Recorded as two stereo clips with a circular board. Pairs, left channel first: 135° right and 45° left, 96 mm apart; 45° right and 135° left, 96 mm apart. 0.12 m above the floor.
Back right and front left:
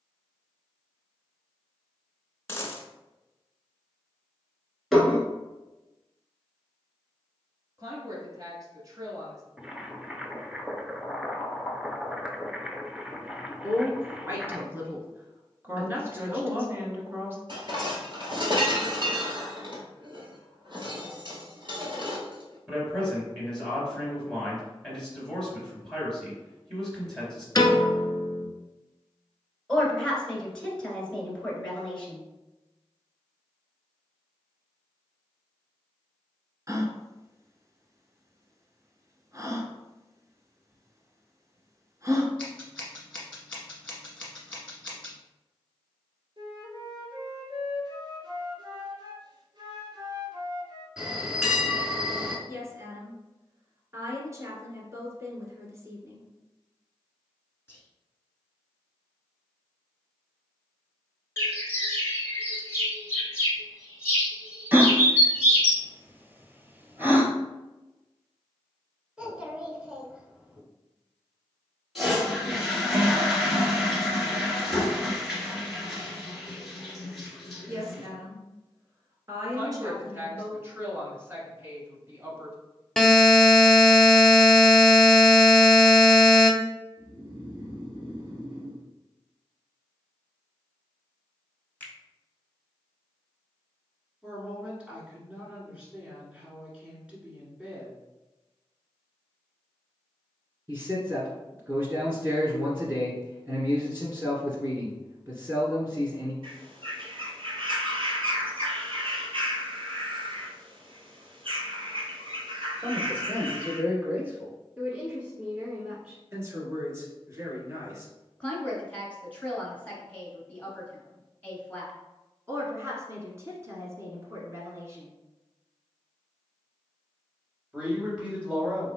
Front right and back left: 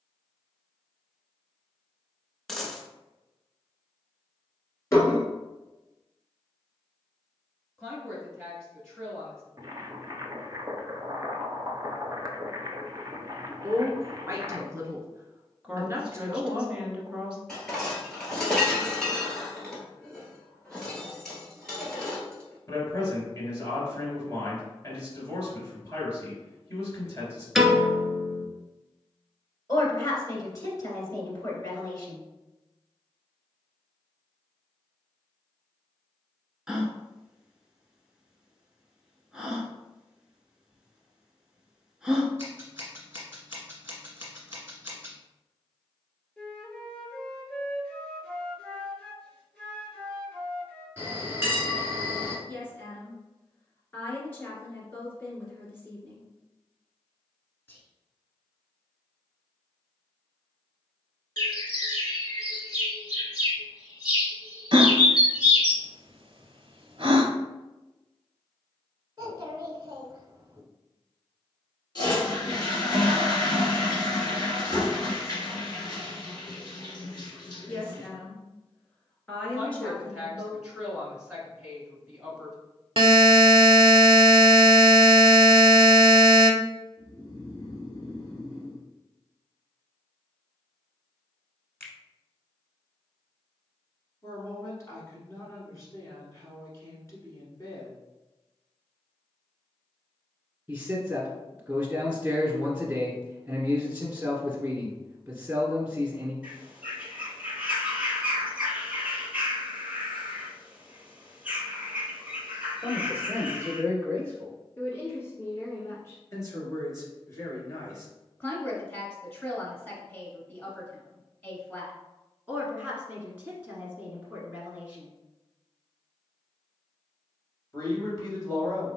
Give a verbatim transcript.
Klindworth attacks the trill on his Oh, quite a little. Garden That's stretched its toast. hand across. But at present, in his odd frame of mind, and his divorcement from piracy, he was content to st- Or perhaps Major Tifton has made important revelation. Yes, Adam. I and the chaplain have both been with her this evening. Everything. Yes, Adam. I and the Klindworth chaplain have attacks both. the trill on the second page with the upper. For a moment, I could not understand how I came to be in bed. He sits up, goes downstairs once a day, and amuses himself with reading, but seldom sees any. Some of the sentences are very graceful. It would interest me very much. Hence her words, very nice. Klindworth attacks the trill on the second page with the upper tone, A flat. Or perhaps Major Tifton has made important revelation. Three, repeated Laura.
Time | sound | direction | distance
2.5 | a dropped coin | 125° right | 0.7 m
4.9 | dishes clattering | 45° right | 1.1 m
7.8 | a woman speaking | 35° left | 2.0 m
9.6 | boiling | 115° left | 0.6 m
13.6 | a woman speaking | 90° left | 1.4 m
15.6 | a woman speaking | 70° left | 1.1 m
17.5 | dishes clattering | 35° left | 1.3 m
22.7 | a man speaking | 45° right | 1.9 m
27.6 | a piano | 140° right | 0.7 m
29.7 | a woman speaking | 55° right | 1.5 m
36.7 | a gasp | 55° left | 0.7 m
42.4 | scissors | 165° left | 1.5 m
46.4 | a flute | 35° left | 0.9 m
51.0 | a bell | 120° left | 1.0 m
52.5 | a woman speaking | 5° left | 1.8 m
57.7 | whispering | 90° right | 1.2 m
61.4 | a bird | 80° right | 1.1 m
64.7 | a gasp | 110° left | 0.5 m
69.2 | a child speaking | 125° left | 0.8 m
72.0 | a toilet flushing | 40° right | 1.7 m
77.7 | a woman speaking | 20° left | 1.4 m
79.5 | a woman speaking | 60° left | 1.3 m
83.0 | a buzzer | 140° left | 0.6 m
87.0 | snoring | 5° left | 1.9 m
91.8 | a finger snap | 80° right | 1.1 m
94.2 | a woman speaking | 25° right | 1.5 m
100.7 | a man speaking | 80° left | 1.6 m
106.4 | a bird | 60° left | 0.7 m
112.8 | a man speaking | 15° right | 1.7 m
114.8 | a woman speaking | 25° right | 1.4 m
116.3 | a man speaking | 5° right | 1.9 m
118.4 | a woman speaking | 85° right | 1.4 m
122.5 | a woman speaking | 75° left | 1.4 m
127.7 | a man speaking | 25° right | 1.9 m